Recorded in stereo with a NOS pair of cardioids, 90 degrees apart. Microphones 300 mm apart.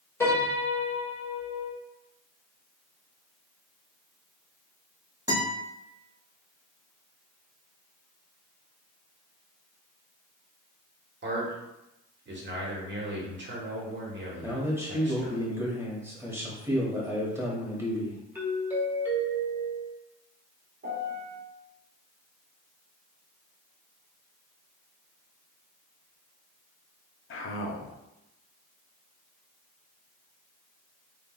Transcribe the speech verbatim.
Heart is neither merely internal nor merely Now that she will be in good hands, I shall feel that I have done my duty. How?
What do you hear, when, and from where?
0.2 s a piano: 10° left, 1.6 m
5.3 s a guitar: 10° right, 1.3 m
11.2 s a man speaking: 40° right, 1.3 m
14.4 s a man speaking: 10° right, 1.3 m
18.4 s a doorbell: 5° right, 1.1 m
20.8 s a piano: 40° right, 1.0 m
27.3 s a man speaking: 45° left, 0.6 m